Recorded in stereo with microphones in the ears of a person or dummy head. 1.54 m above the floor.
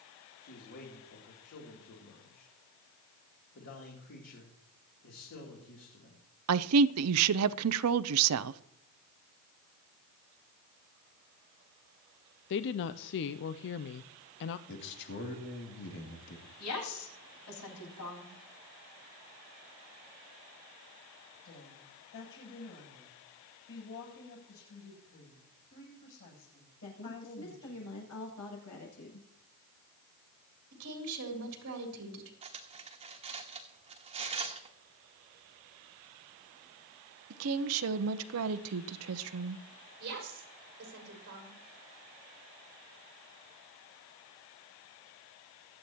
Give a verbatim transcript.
She is waiting for her children to emerge. The dying creature is still of use to them. I think that you should have controlled yourself. They did not see or hear me, and I... Extraordinary meeting of the... Yes, assented Thong. That's your dinner hour. Be walking up the street at three. Three precisely. Definitely dismissed from your mind all thought of gratitude. The king showed much gratitude to... The king showed much gratitude to Tristram. Yes, assented Thong.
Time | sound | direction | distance
0.4 | a man speaking | 65° left (ahead or behind) | 3.5 m
6.5 | a woman speaking | 75° right (ahead or behind) | 0.6 m
12.5 | a woman speaking | 65° left (ahead or behind) | 0.5 m
14.7 | a man speaking | 60° left (ahead or behind) | 3 m
16.6 | a woman speaking | 85° left | 9.5 m
21.4 | a woman speaking | 70° left (ahead or behind) | 9.5 m
26.8 | a woman speaking | 85° left | 8.5 m
30.7 | a woman speaking | 70° right (ahead or behind) | 3.5 m
32.4 | cutlery clinking | 30° right (ahead or behind) | 1.4 m
37.3 | a woman speaking | 70° right (ahead or behind) | 0.9 m
40.0 | a woman speaking | 55° right (ahead or behind) | 6.5 m